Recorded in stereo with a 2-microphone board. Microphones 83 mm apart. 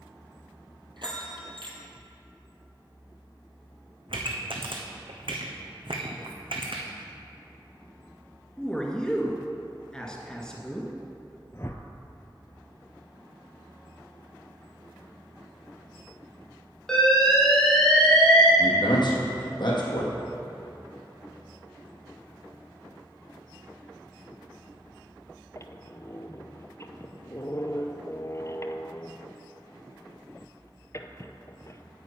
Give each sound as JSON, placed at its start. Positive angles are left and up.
{"t": 1.0, "sound": "a bell", "side_deg": -65, "distance_m": 1.8}
{"t": 4.1, "sound": "a pop", "side_deg": -85, "distance_m": 1.6}
{"t": 8.6, "sound": "a man speaking", "side_deg": 10, "distance_m": 1.5}
{"t": 11.5, "sound": "a whoosh", "side_deg": 35, "distance_m": 0.8}
{"t": 16.9, "sound": "an alarm", "side_deg": 5, "distance_m": 3.0}
{"t": 18.6, "sound": "a man speaking", "side_deg": 60, "distance_m": 3.5}
{"t": 25.6, "sound": "a squeak", "side_deg": 40, "distance_m": 0.6}